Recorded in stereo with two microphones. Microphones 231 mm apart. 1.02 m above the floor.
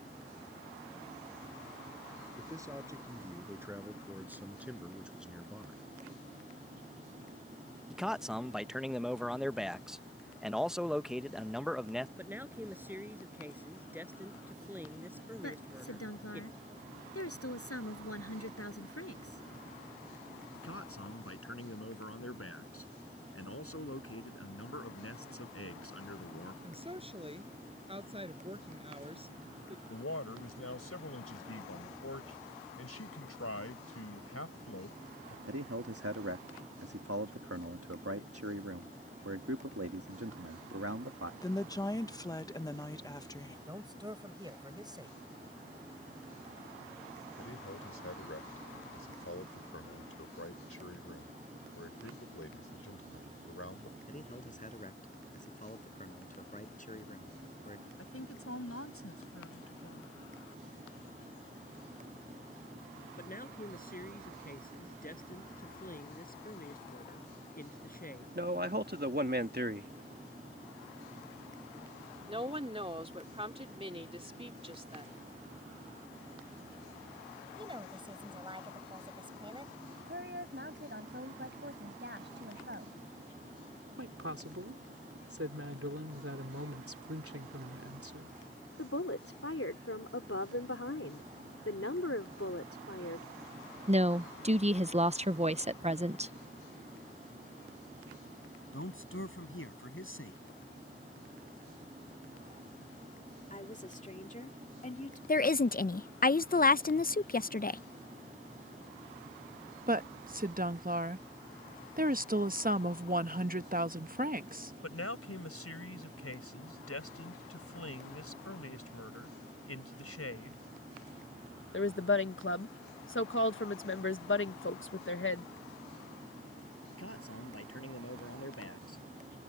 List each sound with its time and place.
2.4 s a man speaking: 15° right (ahead or behind); by 5.8 s centre (ahead or behind)
7.9 s a man speaking: 5° right (ahead or behind)
12.2 s a man speaking: 10° right (ahead or behind)
15.4 s a woman speaking: 80° left
20.5 s a man speaking: 70° left (ahead or behind)
26.6 s a woman speaking: 25° right (ahead or behind)
29.9 s a man speaking: 90° left
35.5 s a man speaking: 80° right
41.4 s a woman speaking: 15° left (ahead or behind)
43.7 s a man speaking: 20° right (ahead or behind)
47.4 s a man speaking: 70° left (ahead or behind)
54.0 s a man speaking: 35° left (ahead or behind)
58.0 s a woman speaking: 80° left
63.2 s a man speaking: 40° left (ahead or behind)
68.3 s a man speaking: 45° right (ahead or behind)
72.3 s a woman speaking: 25° right (ahead or behind)
77.6 s a woman speaking: 20° right (ahead or behind)
80.1 s a woman speaking: 50° right (ahead or behind)
84.0 s a woman speaking: 75° right (ahead or behind)
88.8 s a woman speaking: 70° left (ahead or behind)
93.9 s a woman speaking: 30° right (ahead or behind)
98.7 s a man speaking: 60° left (ahead or behind)
103.5 s a woman speaking: 30° left (ahead or behind)
105.3 s a woman speaking: 40° left (ahead or behind)
109.9 s a woman speaking: 40° right (ahead or behind)
114.8 s a man speaking: 85° left
121.7 s a woman speaking: 60° left (ahead or behind)
126.9 s a man speaking: 75° left (ahead or behind)